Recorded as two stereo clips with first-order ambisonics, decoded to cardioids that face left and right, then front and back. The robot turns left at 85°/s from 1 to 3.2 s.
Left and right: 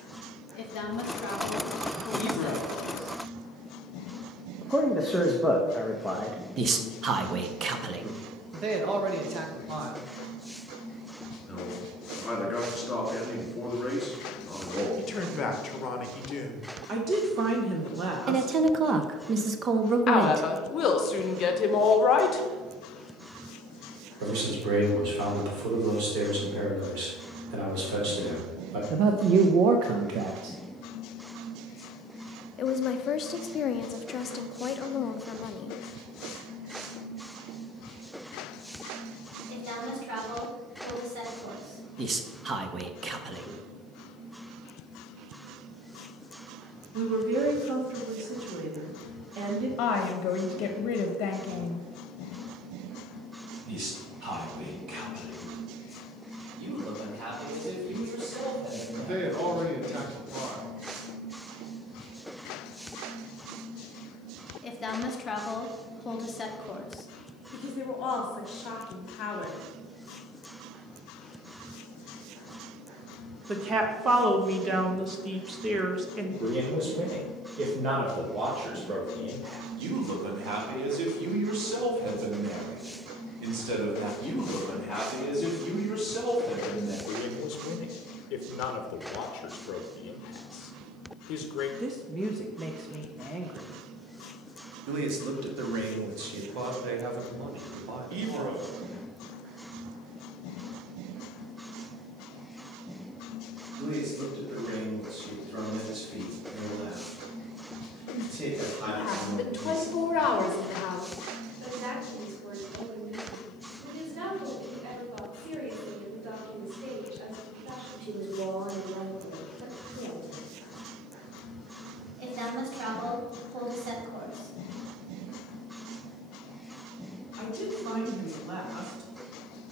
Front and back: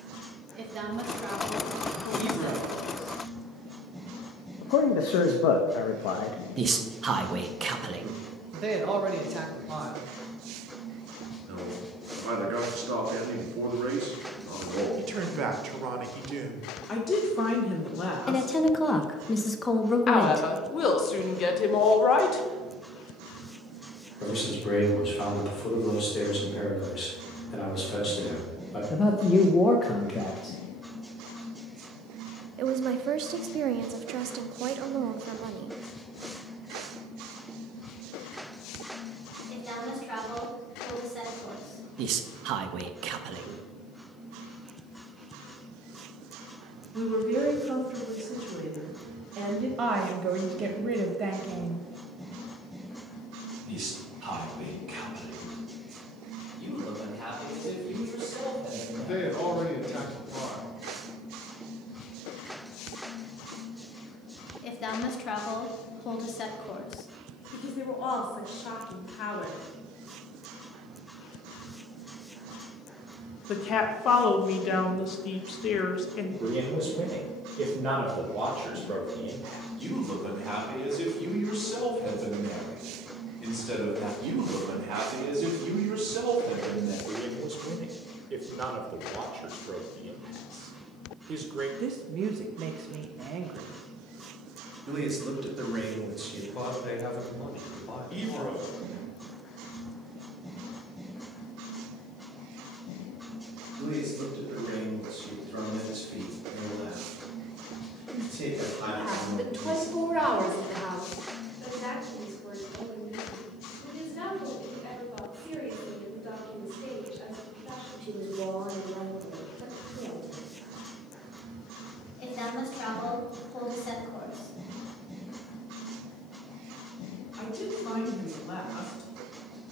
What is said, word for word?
If thou must travel Israel. According to Sir's book, I replied. This highway coupling. They had already attacked the pile. No. Either got to stop ending before the race. He turned back to Ronnie Doom. I did find him last. And at ten o'clock, Missus Colebrook went. However, we'll soon get him all right. Ferguson's brain was found at the foot of those stairs in Paradise, and I was fetched there. But about the new war contract? It was my first experience of trusting quite alone for money. If thou must travel, hold a set course. This highway coupling. We were very comfortably situated, and I am going to get rid of that game. This highway coupling. You look unhappy as if you yourself had. They had already attacked the farm. If thou must travel, hold a set course. Because they were all such shocking power. The cat followed me down the steep stairs and Brienne was winning, if none of the watchers broke the impact. You look unhappy as if you yourself had been married. Instead of that, you look unhappy as if you yourself had been married. Brienne was winning, if none of the watchers broke the impasse. His great... This music makes me angry. Julius looked at the ring which he thought they have a money. Evro. Julius looked at the ring which she had thrown at his feet and laughed. Take a high I spent twenty-four hours in the house. But actually scored an open meeting. It is doubtful if he ever thought seriously of adopting the stage as a profession. She was long and languid, but killed. If thou must travel, hold a set course. I did find him last.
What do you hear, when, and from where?
0.5 s a woman speaking: 115° left, 1.2 m; by 3.1 s 65° right, 1.2 m
2.1 s a man speaking: 120° left, 0.9 m; by 2.8 s 65° left, 0.9 m
4.6 s a man speaking: 5° right, 0.6 m
6.6 s a man speaking: 125° right, 0.6 m
8.5 s a man speaking: 125° right, 0.9 m
11.5 s a man speaking: 165° left, 2 m
15.0 s a man speaking: 140° left, 0.9 m
16.9 s a woman speaking: 55° right, 0.8 m
18.3 s a woman speaking: 60° right, 0.6 m
20.1 s a woman speaking: 45° left, 0.8 m
24.2 s a man speaking: 65° right, 3 m
28.9 s a man speaking: 70° right, 0.5 m
32.6 s a woman speaking: 145° left, 0.5 m
39.5 s a woman speaking: 75° right, 3 m
42.0 s a man speaking: 155° right, 0.7 m
46.9 s a woman speaking: 120° right, 1.6 m
49.8 s a woman speaking: 125° left, 0.8 m
53.7 s a man speaking: 125° right, 3 m
56.6 s a man speaking: 80° right, 2.5 m
59.0 s a man speaking: 55° right, 1.4 m
64.6 s a woman speaking: 30° left, 0.8 m
67.5 s a woman speaking: 35° left, 1.4 m
73.5 s a woman speaking: 35° right, 0.8 m
76.4 s a man speaking: 125° right, 1.1 m
79.8 s a man speaking: 85° right, 1.8 m
84.2 s a man speaking: 175° right, 1.2 m
87.1 s a man speaking: 120° left, 0.6 m
91.8 s a woman speaking: 155° right, 0.6 m
94.9 s a man speaking: 100° right, 1.3 m
96.5 s a man speaking: 60° right, 1.0 m
98.1 s a man speaking: 90° right, 1.4 m
103.8 s a man speaking: 145° right, 2.5 m
108.9 s a woman speaking: 90° left, 0.8 m
111.6 s a woman speaking: 85° right, 3 m
118.0 s a woman speaking: 115° right, 3 m
122.2 s a woman speaking: 50° right, 2.5 m
127.4 s a woman speaking: 40° right, 2.5 m